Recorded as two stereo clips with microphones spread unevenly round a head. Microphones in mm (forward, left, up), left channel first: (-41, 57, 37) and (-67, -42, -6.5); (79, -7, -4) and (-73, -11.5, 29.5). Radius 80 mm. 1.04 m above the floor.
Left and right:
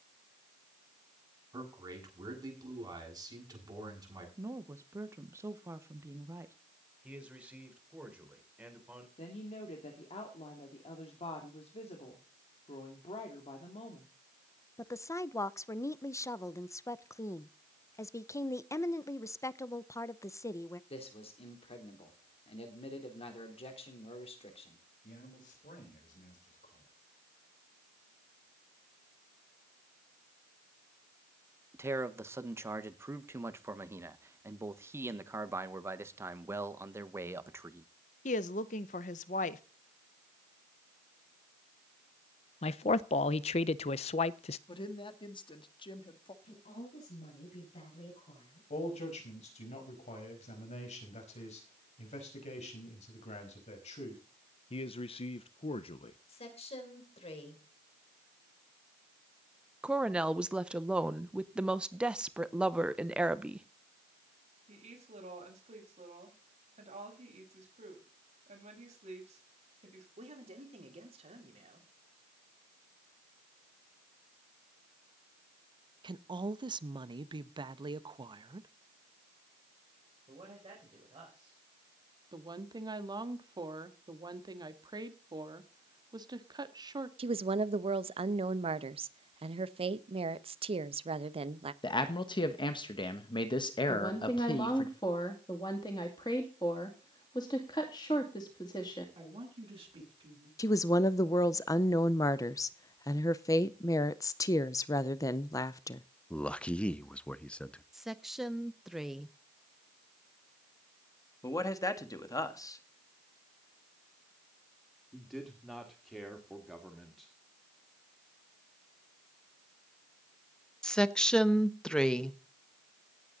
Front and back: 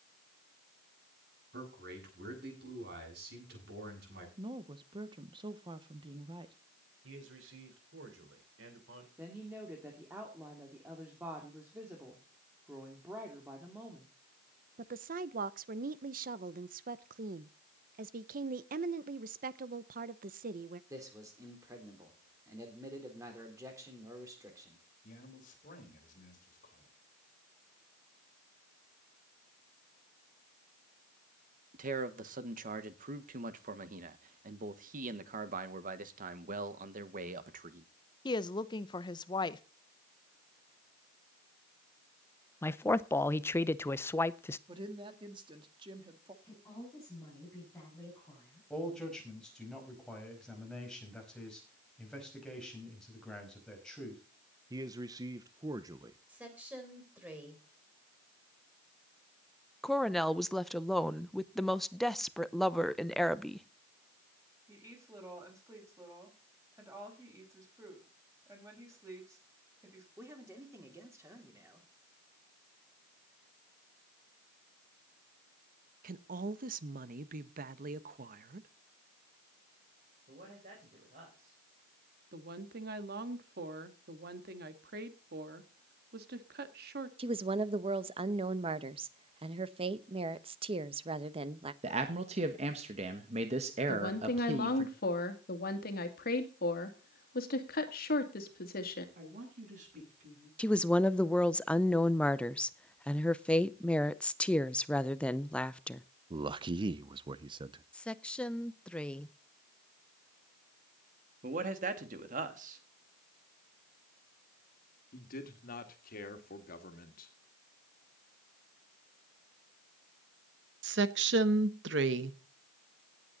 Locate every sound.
1.5 s a man speaking: 155° right, 8.5 m
4.4 s a woman speaking: 115° right, 1.0 m
7.0 s a man speaking: straight behind, 4 m
9.2 s a woman speaking: 105° left, 2.5 m
14.8 s a woman speaking: 150° left, 0.7 m
20.9 s a man speaking: 110° left, 3.5 m
25.0 s a man speaking: 45° left, 4 m
31.7 s a man speaking: 145° right, 1.3 m
38.2 s a woman speaking: 50° left, 0.7 m
42.6 s a man speaking: 50° left, 0.5 m
44.7 s a woman speaking: 120° left, 1.7 m
46.4 s a woman speaking: 80° left, 6.5 m
48.7 s a man speaking: 90° left, 5 m
54.7 s a man speaking: 110° left, 0.8 m
56.3 s a woman speaking: 100° left, 3.5 m
59.8 s a woman speaking: 70° right, 0.7 m
64.7 s a woman speaking: 105° right, 5.5 m
70.2 s a man speaking: 105° right, 3.5 m
76.0 s a woman speaking: 140° right, 0.9 m
80.3 s a man speaking: 140° right, 5 m
82.3 s a woman speaking: 150° right, 1.5 m
87.2 s a woman speaking: 120° right, 0.9 m
91.8 s a man speaking: 130° left, 1.3 m
93.9 s a woman speaking: 5° left, 2.5 m
99.2 s a man speaking: 140° right, 9 m
100.6 s a woman speaking: straight ahead, 0.6 m
106.3 s a man speaking: 150° right, 0.5 m
107.9 s a woman speaking: 55° right, 0.5 m
111.4 s a man speaking: 135° left, 1.7 m
115.1 s a man speaking: 20° right, 2 m
120.8 s a woman speaking: 165° left, 1.1 m